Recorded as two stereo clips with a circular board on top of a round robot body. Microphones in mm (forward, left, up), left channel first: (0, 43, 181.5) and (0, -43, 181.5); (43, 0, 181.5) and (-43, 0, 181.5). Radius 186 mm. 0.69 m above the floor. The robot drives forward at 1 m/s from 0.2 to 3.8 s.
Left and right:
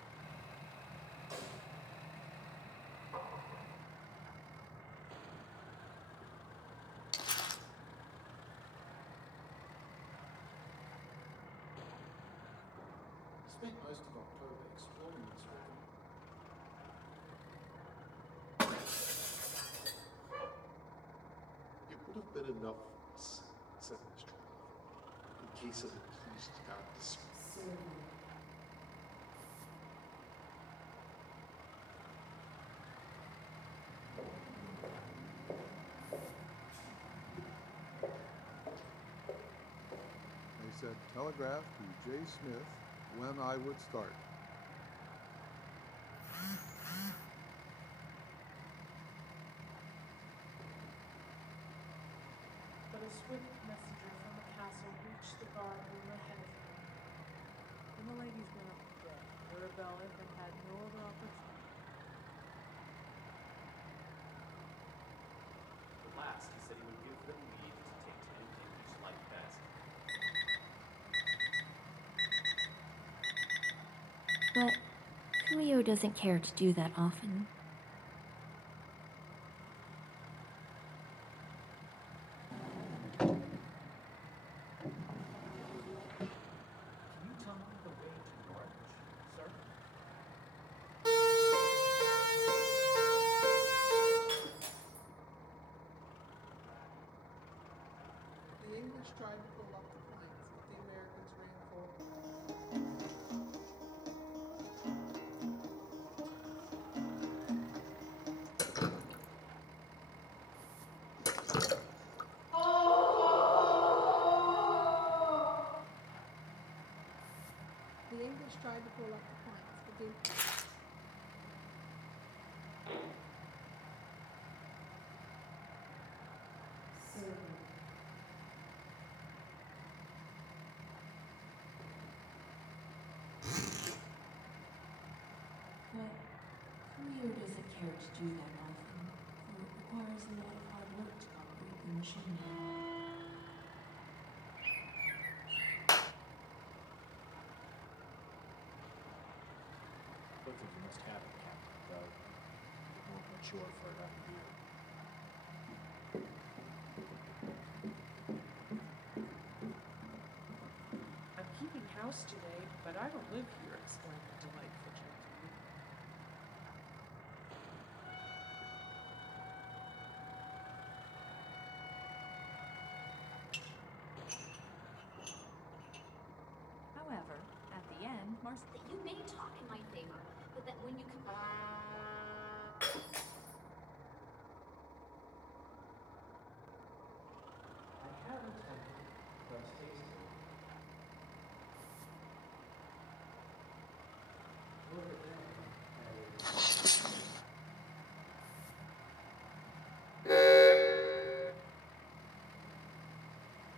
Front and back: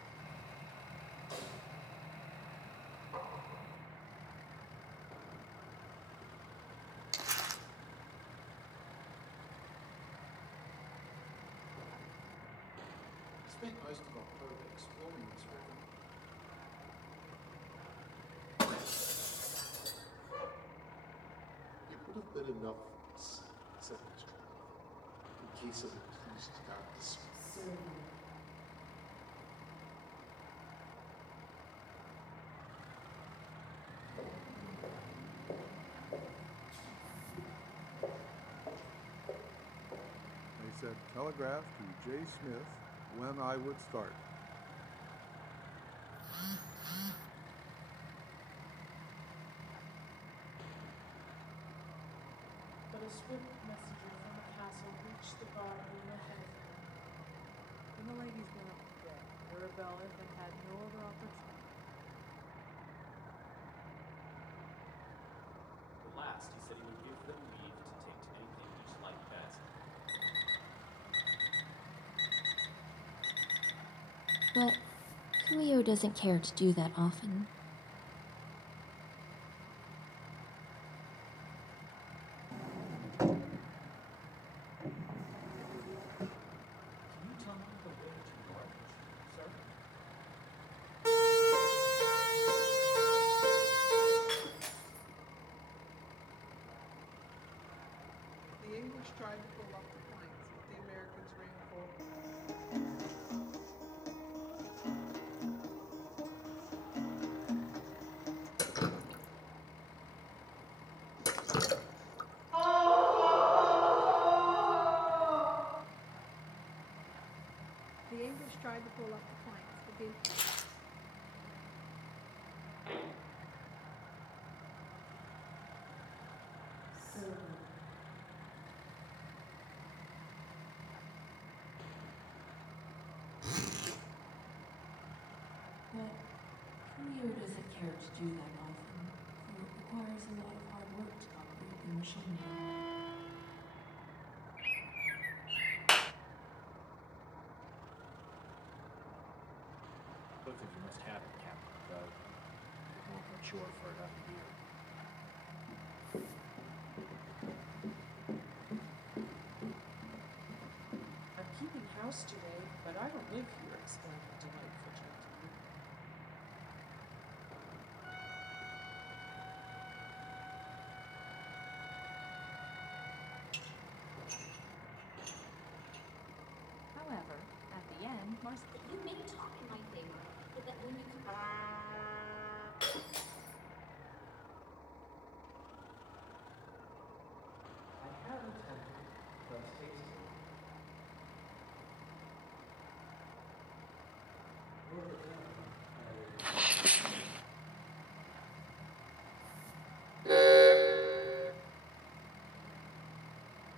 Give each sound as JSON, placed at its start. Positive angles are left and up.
{"t": 1.3, "sound": "a snare drum", "azimuth_deg": -40, "distance_m": 9.0}
{"t": 3.1, "sound": "tapping", "azimuth_deg": -145, "distance_m": 7.0}
{"t": 7.1, "sound": "crumpling", "azimuth_deg": 125, "distance_m": 1.1}
{"t": 13.4, "sound": "a man speaking", "azimuth_deg": -95, "distance_m": 4.0}
{"t": 18.6, "sound": "breaking glass", "azimuth_deg": -20, "distance_m": 4.5}
{"t": 21.9, "sound": "a man speaking", "azimuth_deg": 170, "distance_m": 3.5}
{"t": 27.3, "sound": "a woman speaking", "azimuth_deg": -75, "distance_m": 7.0}
{"t": 34.0, "sound": "footsteps", "azimuth_deg": -30, "distance_m": 2.0}
{"t": 40.6, "sound": "a man speaking", "azimuth_deg": 125, "distance_m": 0.6}
{"t": 46.1, "sound": "a phone buzzing", "azimuth_deg": 150, "distance_m": 0.9}
{"t": 52.9, "sound": "a woman speaking", "azimuth_deg": -30, "distance_m": 5.0}
{"t": 58.0, "sound": "a woman speaking", "azimuth_deg": 135, "distance_m": 1.2}
{"t": 66.0, "sound": "a man speaking", "azimuth_deg": -35, "distance_m": 3.0}
{"t": 70.1, "sound": "an alarm clock", "azimuth_deg": 10, "distance_m": 0.6}
{"t": 74.5, "sound": "a woman speaking", "azimuth_deg": -20, "distance_m": 0.7}
{"t": 82.5, "sound": "a sliding door", "azimuth_deg": 165, "distance_m": 1.2}
{"t": 87.1, "sound": "a man speaking", "azimuth_deg": -40, "distance_m": 4.0}
{"t": 91.0, "sound": "a siren", "azimuth_deg": -120, "distance_m": 7.5}
{"t": 94.3, "sound": "breaking glass", "azimuth_deg": -85, "distance_m": 2.5}
{"t": 98.6, "sound": "a woman speaking", "azimuth_deg": -80, "distance_m": 2.0}
{"t": 102.0, "sound": "a guitar", "azimuth_deg": -55, "distance_m": 2.0}
{"t": 108.6, "sound": "dripping", "azimuth_deg": 45, "distance_m": 0.7}
{"t": 112.5, "sound": "a scream", "azimuth_deg": 100, "distance_m": 0.8}
{"t": 118.1, "sound": "a woman speaking", "azimuth_deg": -70, "distance_m": 1.3}
{"t": 120.2, "sound": "crumpling", "azimuth_deg": 20, "distance_m": 1.3}
{"t": 122.8, "sound": "a pop", "azimuth_deg": -105, "distance_m": 3.5}
{"t": 126.9, "sound": "a woman speaking", "azimuth_deg": -80, "distance_m": 7.5}
{"t": 133.4, "sound": "a zipper", "azimuth_deg": -140, "distance_m": 1.3}
{"t": 135.9, "sound": "a woman speaking", "azimuth_deg": -65, "distance_m": 6.0}
{"t": 142.3, "sound": "a violin", "azimuth_deg": -100, "distance_m": 8.5}
{"t": 144.6, "sound": "a bird", "azimuth_deg": -75, "distance_m": 2.5}
{"t": 145.9, "sound": "a clap", "azimuth_deg": 80, "distance_m": 0.7}
{"t": 150.4, "sound": "a man speaking", "azimuth_deg": 115, "distance_m": 2.5}
{"t": 155.7, "sound": "running footsteps", "azimuth_deg": -25, "distance_m": 1.7}
{"t": 161.4, "sound": "a woman speaking", "azimuth_deg": -160, "distance_m": 1.9}
{"t": 168.0, "sound": "a trumpet", "azimuth_deg": 90, "distance_m": 0.5}
{"t": 173.5, "sound": "dishes clattering", "azimuth_deg": -165, "distance_m": 5.0}
{"t": 176.9, "sound": "a woman speaking", "azimuth_deg": 35, "distance_m": 1.3}
{"t": 178.7, "sound": "a woman speaking", "azimuth_deg": -10, "distance_m": 4.5}
{"t": 181.2, "sound": "a trumpet", "azimuth_deg": 60, "distance_m": 2.5}
{"t": 182.8, "sound": "breaking glass", "azimuth_deg": 20, "distance_m": 0.8}
{"t": 188.0, "sound": "a man speaking", "azimuth_deg": -60, "distance_m": 5.0}
{"t": 194.8, "sound": "a man speaking", "azimuth_deg": -60, "distance_m": 8.0}
{"t": 196.4, "sound": "a sneeze", "azimuth_deg": 110, "distance_m": 0.8}
{"t": 200.2, "sound": "an alarm", "azimuth_deg": 140, "distance_m": 0.9}